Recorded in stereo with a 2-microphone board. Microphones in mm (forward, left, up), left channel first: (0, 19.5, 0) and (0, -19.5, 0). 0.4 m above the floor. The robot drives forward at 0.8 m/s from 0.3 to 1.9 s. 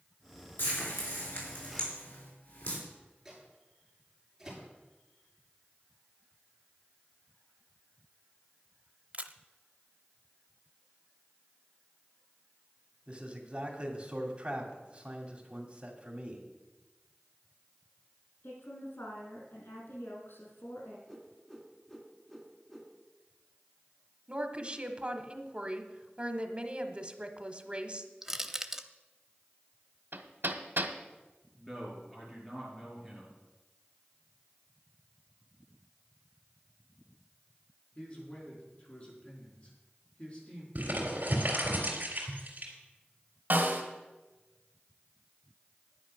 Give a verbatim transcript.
This is exactly the sort of trap the scientist once set for me. Take from the fire and add the yolks of four eggs. Nor could she upon inquiry learn that many of this reckless race. No, I do not know him. He is wedded to his opinions. He esteems.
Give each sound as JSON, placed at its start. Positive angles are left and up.
{"t": 0.6, "sound": "frying", "side_deg": 65, "distance_m": 4.5}
{"t": 3.2, "sound": "a microwave", "side_deg": -5, "distance_m": 6.5}
{"t": 9.1, "sound": "a camera shutter", "side_deg": -40, "distance_m": 0.6}
{"t": 13.1, "sound": "a man speaking", "side_deg": -25, "distance_m": 2.5}
{"t": 18.4, "sound": "a woman speaking", "side_deg": 70, "distance_m": 4.5}
{"t": 21.1, "sound": "a whoosh", "side_deg": 10, "distance_m": 2.0}
{"t": 24.3, "sound": "a woman speaking", "side_deg": -30, "distance_m": 1.0}
{"t": 28.2, "sound": "crushing", "side_deg": -10, "distance_m": 0.6}
{"t": 30.1, "sound": "hammering", "side_deg": -65, "distance_m": 1.0}
{"t": 31.6, "sound": "a man speaking", "side_deg": 10, "distance_m": 6.0}
{"t": 38.0, "sound": "a man speaking", "side_deg": 35, "distance_m": 5.0}
{"t": 40.8, "sound": "crumpling", "side_deg": -45, "distance_m": 3.5}
{"t": 43.5, "sound": "a snare drum", "side_deg": -50, "distance_m": 2.5}